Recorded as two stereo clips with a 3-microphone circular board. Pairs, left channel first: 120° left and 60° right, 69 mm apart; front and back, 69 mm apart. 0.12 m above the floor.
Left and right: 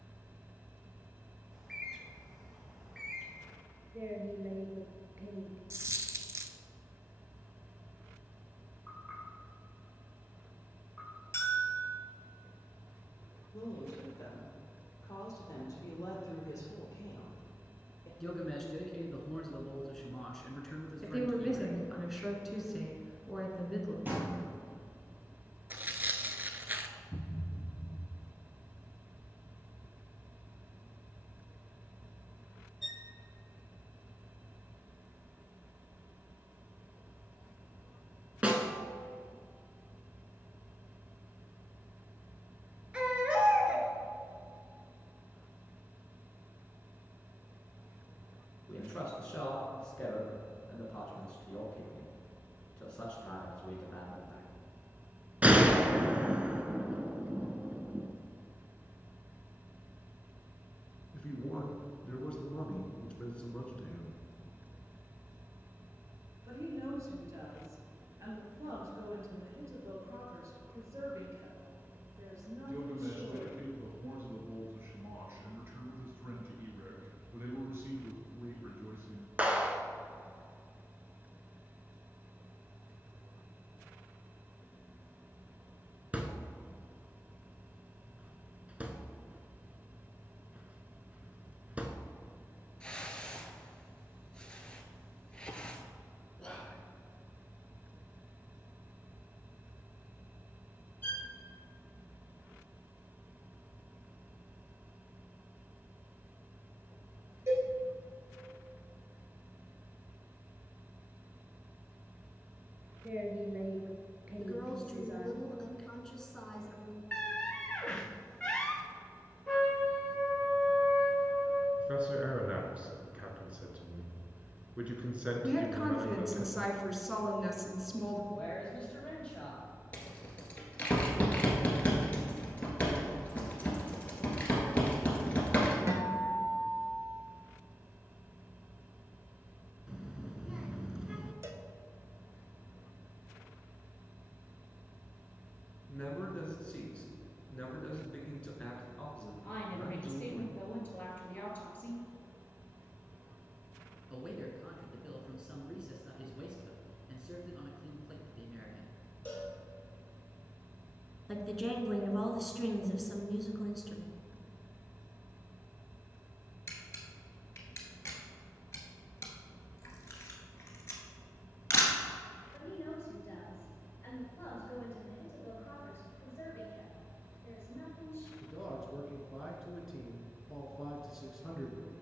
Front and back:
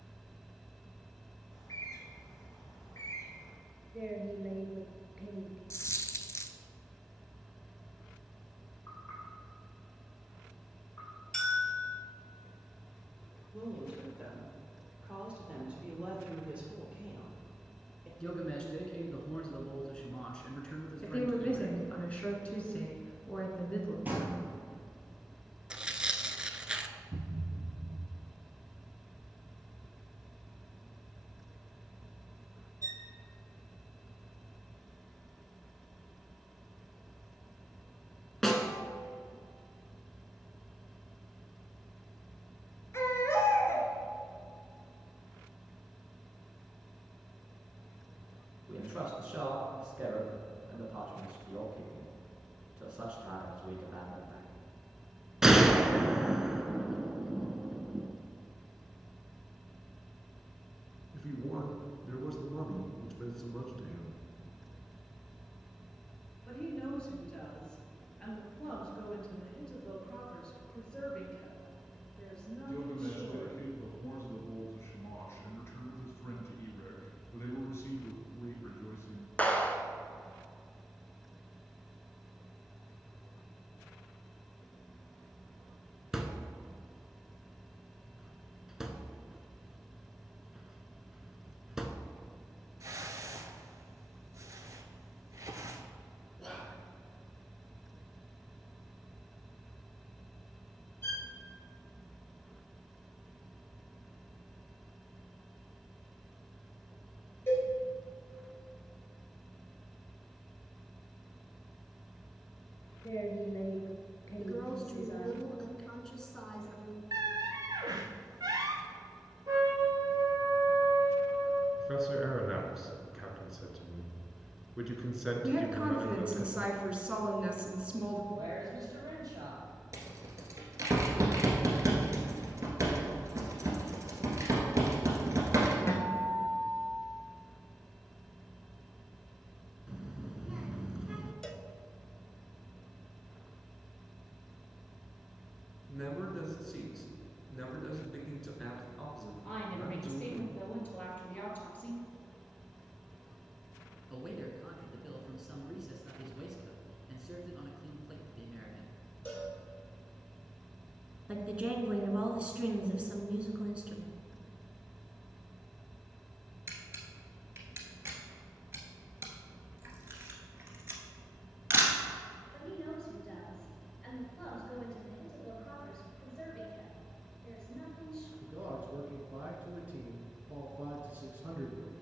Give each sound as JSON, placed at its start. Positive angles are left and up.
{"t": 1.5, "sound": "a bird", "azimuth_deg": 20, "distance_m": 1.2}
{"t": 3.9, "sound": "a woman speaking", "azimuth_deg": -100, "distance_m": 1.7}
{"t": 5.7, "sound": "a dropped coin", "azimuth_deg": -30, "distance_m": 0.5}
{"t": 8.9, "sound": "knocking", "azimuth_deg": 40, "distance_m": 3.0}
{"t": 11.3, "sound": "a bell", "azimuth_deg": 80, "distance_m": 0.9}
{"t": 13.5, "sound": "a woman speaking", "azimuth_deg": 100, "distance_m": 1.8}
{"t": 18.2, "sound": "a man speaking", "azimuth_deg": 50, "distance_m": 1.2}
{"t": 21.0, "sound": "a woman speaking", "azimuth_deg": 20, "distance_m": 1.4}
{"t": 24.1, "sound": "a door slam", "azimuth_deg": -115, "distance_m": 1.6}
{"t": 25.7, "sound": "tearing paper", "azimuth_deg": -105, "distance_m": 0.5}
{"t": 27.1, "sound": "a thud", "azimuth_deg": -170, "distance_m": 0.6}
{"t": 32.8, "sound": "a violin", "azimuth_deg": -145, "distance_m": 0.7}
{"t": 38.4, "sound": "a snare drum", "azimuth_deg": -75, "distance_m": 1.0}
{"t": 42.9, "sound": "a baby crying", "azimuth_deg": 5, "distance_m": 1.2}
{"t": 48.7, "sound": "a man speaking", "azimuth_deg": 135, "distance_m": 1.5}
{"t": 55.4, "sound": "a gunshot", "azimuth_deg": -100, "distance_m": 0.6}
{"t": 61.1, "sound": "a man speaking", "azimuth_deg": 80, "distance_m": 1.3}
{"t": 66.5, "sound": "a woman speaking", "azimuth_deg": -75, "distance_m": 2.5}
{"t": 72.7, "sound": "a man speaking", "azimuth_deg": -25, "distance_m": 2.0}
{"t": 79.4, "sound": "a clap", "azimuth_deg": -30, "distance_m": 0.9}
{"t": 86.1, "sound": "a thud", "azimuth_deg": -100, "distance_m": 0.7}
{"t": 92.8, "sound": "a whoosh", "azimuth_deg": -170, "distance_m": 0.8}
{"t": 96.4, "sound": "whispering", "azimuth_deg": 70, "distance_m": 1.5}
{"t": 101.0, "sound": "a violin", "azimuth_deg": 55, "distance_m": 1.9}
{"t": 107.5, "sound": "a cowbell", "azimuth_deg": -35, "distance_m": 2.5}
{"t": 113.0, "sound": "a woman speaking", "azimuth_deg": 0, "distance_m": 1.5}
{"t": 114.4, "sound": "a woman speaking", "azimuth_deg": 60, "distance_m": 1.2}
{"t": 117.1, "sound": "a squeak", "azimuth_deg": -170, "distance_m": 0.9}
{"t": 119.5, "sound": "a trumpet", "azimuth_deg": -160, "distance_m": 2.5}
{"t": 121.8, "sound": "a man speaking", "azimuth_deg": -100, "distance_m": 1.4}
{"t": 125.4, "sound": "a woman speaking", "azimuth_deg": -140, "distance_m": 1.1}
{"t": 128.3, "sound": "a man speaking", "azimuth_deg": -170, "distance_m": 3.0}
{"t": 129.9, "sound": "a rattle", "azimuth_deg": 180, "distance_m": 1.7}
{"t": 135.9, "sound": "a guitar", "azimuth_deg": -35, "distance_m": 1.2}
{"t": 139.9, "sound": "a child speaking", "azimuth_deg": -115, "distance_m": 0.7}
{"t": 141.4, "sound": "a cowbell", "azimuth_deg": -75, "distance_m": 0.6}
{"t": 145.9, "sound": "a man speaking", "azimuth_deg": 80, "distance_m": 1.5}
{"t": 149.4, "sound": "a woman speaking", "azimuth_deg": 60, "distance_m": 2.0}
{"t": 154.1, "sound": "a man speaking", "azimuth_deg": -105, "distance_m": 1.1}
{"t": 159.2, "sound": "a cowbell", "azimuth_deg": 55, "distance_m": 3.0}
{"t": 161.3, "sound": "a woman speaking", "azimuth_deg": -150, "distance_m": 1.1}
{"t": 166.7, "sound": "a camera shutter", "azimuth_deg": 145, "distance_m": 1.4}
{"t": 172.5, "sound": "a woman speaking", "azimuth_deg": 80, "distance_m": 2.5}
{"t": 178.4, "sound": "a man speaking", "azimuth_deg": -140, "distance_m": 1.5}